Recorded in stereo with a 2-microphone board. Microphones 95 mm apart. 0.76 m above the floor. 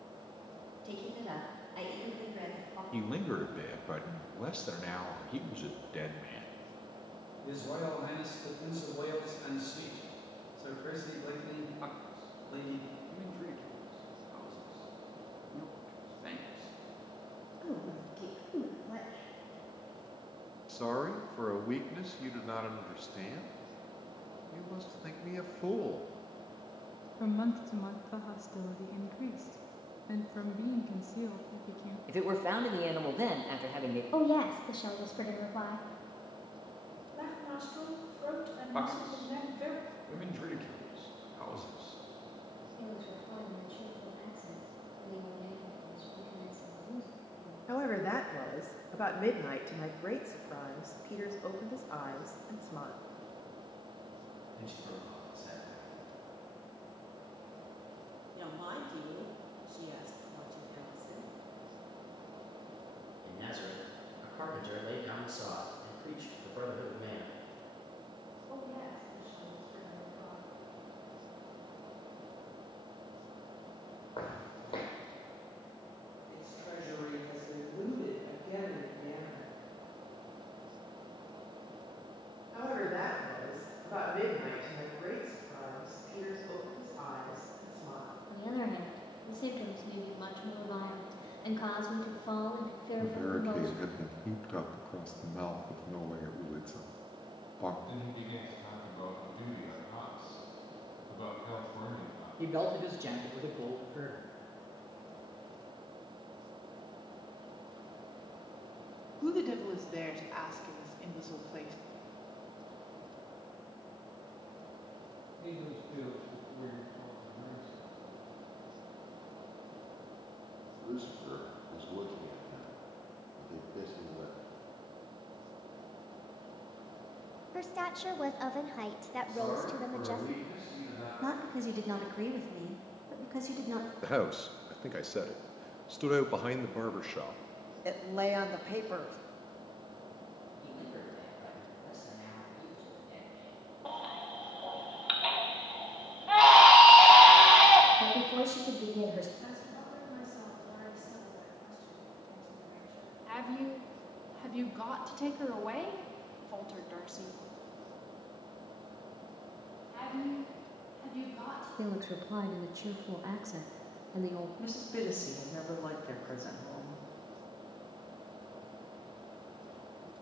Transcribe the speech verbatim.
He lingered a bit, but in less than an hour he was a dead man. His Royal Highness the Prince of Wales and suite, Sir Percy Blakeney, Lady Imagery, thanks. Sorry for a weakness you do not understand? You must think me a fool. From month to month the hostility increased, and from being concealed it became... If it were found in the animal den after having it... Oh yes, the shell whispered in reply. Neck, nostril, throat, and muscles of neck, very... Women's ridicules, houses. Sailors replied in a cheerful accent, and they were named as recommencing music. However that was, about midnight, to my great surprise, Peters opened his eyes and smiled. And she broke off and sat back. Now why do you? She asked, watching Allison. In Nazareth, a carpenter laid down the sod and preached the brotherhood of man. Oh yes, the shell whispered in reply. Its treasury has been looted again and again. However that was, about midnight, to my great surprise, Peters opened his eyes and smiled. On the other hand, the symptoms may be much more violent and cause me to fall into fearful convulsions. The barricade had been heaped up across the mouth with no way it would itself. Then he began to talk about duty on cops, about California cops. He belted his jacket with a gold curtain. Who the devil is there to ask in this imbecile place? Pay those bills before you talk to Lucifer. Lucifer was looking at him with a biting lip. Her stature was of an height that rose to the majestic... Not because you did not agree with me, but because you did not... The house, I think I said it, stood out behind the barber shop. It lay on the paper. He lingered a bit, but in less than an hour he was a dead man. But before she could begin her... As a mother myself, very settled that question, answered the rancher. Have you... have you got to take her away? Faltered Darcy. Have you... have you got... Felix replied in a cheerful accent, and the old... Missus Biddisy had never liked their present home.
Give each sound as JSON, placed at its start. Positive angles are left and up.
{"t": 0.8, "sound": "a woman speaking", "side_deg": -55, "distance_m": 2.5}
{"t": 2.9, "sound": "a man speaking", "side_deg": 10, "distance_m": 0.9}
{"t": 7.4, "sound": "a man speaking", "side_deg": 45, "distance_m": 3.0}
{"t": 11.8, "sound": "a man speaking", "side_deg": -10, "distance_m": 1.1}
{"t": 17.6, "sound": "a woman speaking", "side_deg": 15, "distance_m": 1.1}
{"t": 20.7, "sound": "a man speaking", "side_deg": 5, "distance_m": 0.7}
{"t": 27.2, "sound": "a woman speaking", "side_deg": 35, "distance_m": 0.5}
{"t": 32.1, "sound": "a man speaking", "side_deg": -25, "distance_m": 0.8}
{"t": 34.1, "sound": "a woman speaking", "side_deg": 50, "distance_m": 0.8}
{"t": 37.1, "sound": "a woman speaking", "side_deg": -50, "distance_m": 2.5}
{"t": 38.7, "sound": "a man speaking", "side_deg": -5, "distance_m": 1.5}
{"t": 42.8, "sound": "a woman speaking", "side_deg": 60, "distance_m": 3.0}
{"t": 47.7, "sound": "a woman speaking", "side_deg": 25, "distance_m": 0.7}
{"t": 54.6, "sound": "a man speaking", "side_deg": -75, "distance_m": 4.0}
{"t": 58.3, "sound": "a woman speaking", "side_deg": -50, "distance_m": 1.7}
{"t": 63.2, "sound": "a man speaking", "side_deg": -55, "distance_m": 2.0}
{"t": 68.5, "sound": "a woman speaking", "side_deg": -25, "distance_m": 3.5}
{"t": 74.2, "sound": "footsteps", "side_deg": 60, "distance_m": 2.0}
{"t": 76.3, "sound": "a woman speaking", "side_deg": 45, "distance_m": 2.5}
{"t": 82.5, "sound": "a woman speaking", "side_deg": -5, "distance_m": 4.0}
{"t": 88.3, "sound": "a woman speaking", "side_deg": 50, "distance_m": 1.3}
{"t": 93.0, "sound": "a man speaking", "side_deg": 10, "distance_m": 1.0}
{"t": 97.9, "sound": "a man speaking", "side_deg": 65, "distance_m": 2.5}
{"t": 102.4, "sound": "a man speaking", "side_deg": -30, "distance_m": 1.5}
{"t": 109.2, "sound": "a woman speaking", "side_deg": 5, "distance_m": 1.1}
{"t": 115.4, "sound": "a man speaking", "side_deg": 35, "distance_m": 4.0}
{"t": 120.8, "sound": "a man speaking", "side_deg": -65, "distance_m": 1.5}
{"t": 127.5, "sound": "a woman speaking", "side_deg": 0, "distance_m": 0.6}
{"t": 129.3, "sound": "a man speaking", "side_deg": 60, "distance_m": 2.0}
{"t": 131.2, "sound": "a woman speaking", "side_deg": -30, "distance_m": 1.0}
{"t": 134.0, "sound": "a man speaking", "side_deg": -5, "distance_m": 0.5}
{"t": 137.8, "sound": "a woman speaking", "side_deg": -25, "distance_m": 0.7}
{"t": 140.6, "sound": "a man speaking", "side_deg": 40, "distance_m": 4.5}
{"t": 143.8, "sound": "a baby crying", "side_deg": -10, "distance_m": 1.1}
{"t": 148.0, "sound": "a woman speaking", "side_deg": -30, "distance_m": 1.1}
{"t": 149.4, "sound": "a woman speaking", "side_deg": 45, "distance_m": 4.5}
{"t": 153.3, "sound": "a woman speaking", "side_deg": -5, "distance_m": 1.0}
{"t": 159.9, "sound": "a woman speaking", "side_deg": 5, "distance_m": 4.5}
{"t": 161.8, "sound": "a woman speaking", "side_deg": -35, "distance_m": 0.8}
{"t": 164.6, "sound": "a woman speaking", "side_deg": 20, "distance_m": 1.6}